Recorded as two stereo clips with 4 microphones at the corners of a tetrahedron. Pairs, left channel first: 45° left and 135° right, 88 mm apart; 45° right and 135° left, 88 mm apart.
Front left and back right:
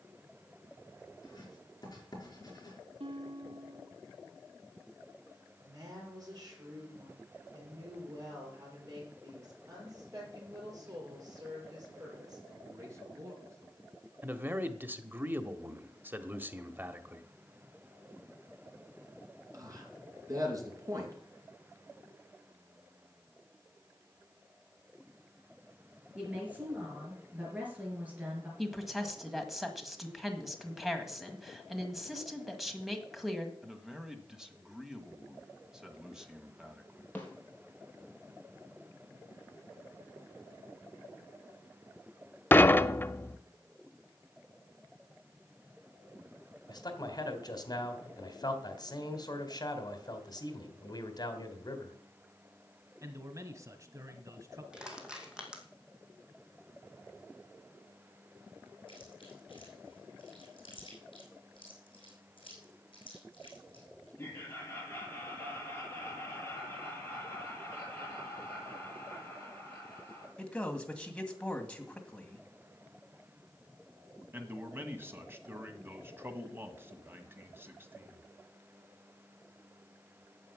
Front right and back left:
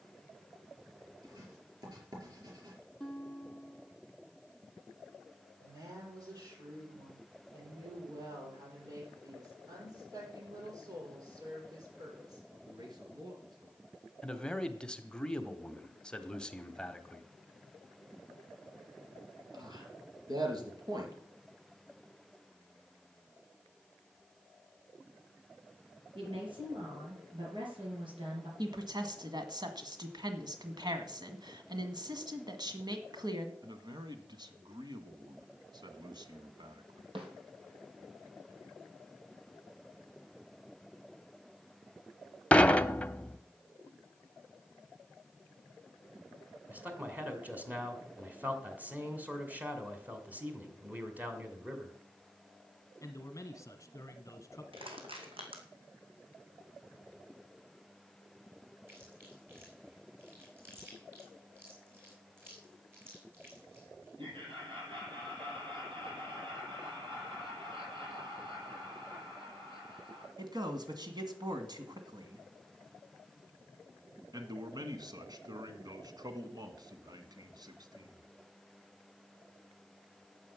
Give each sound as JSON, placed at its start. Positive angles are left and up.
{"t": 1.2, "sound": "writing", "azimuth_deg": 95, "distance_m": 5.5}
{"t": 3.0, "sound": "a guitar", "azimuth_deg": -130, "distance_m": 2.0}
{"t": 5.6, "sound": "a woman speaking", "azimuth_deg": 175, "distance_m": 7.0}
{"t": 12.5, "sound": "a man speaking", "azimuth_deg": 170, "distance_m": 3.5}
{"t": 14.2, "sound": "a man speaking", "azimuth_deg": -110, "distance_m": 1.0}
{"t": 19.5, "sound": "a man speaking", "azimuth_deg": 175, "distance_m": 3.5}
{"t": 26.1, "sound": "a woman speaking", "azimuth_deg": 150, "distance_m": 5.0}
{"t": 28.6, "sound": "a woman speaking", "azimuth_deg": 135, "distance_m": 1.7}
{"t": 33.6, "sound": "a man speaking", "azimuth_deg": 145, "distance_m": 1.6}
{"t": 37.1, "sound": "a snare drum", "azimuth_deg": 115, "distance_m": 3.0}
{"t": 42.5, "sound": "dishes clattering", "azimuth_deg": 10, "distance_m": 0.6}
{"t": 46.7, "sound": "a man speaking", "azimuth_deg": 70, "distance_m": 2.0}
{"t": 53.0, "sound": "a man speaking", "azimuth_deg": -90, "distance_m": 1.5}
{"t": 54.7, "sound": "crushing", "azimuth_deg": 145, "distance_m": 2.5}
{"t": 58.9, "sound": "chewing", "azimuth_deg": 70, "distance_m": 5.5}
{"t": 64.2, "sound": "laughter", "azimuth_deg": 110, "distance_m": 9.0}
{"t": 70.4, "sound": "a man speaking", "azimuth_deg": 120, "distance_m": 2.0}
{"t": 74.3, "sound": "a man speaking", "azimuth_deg": 165, "distance_m": 1.7}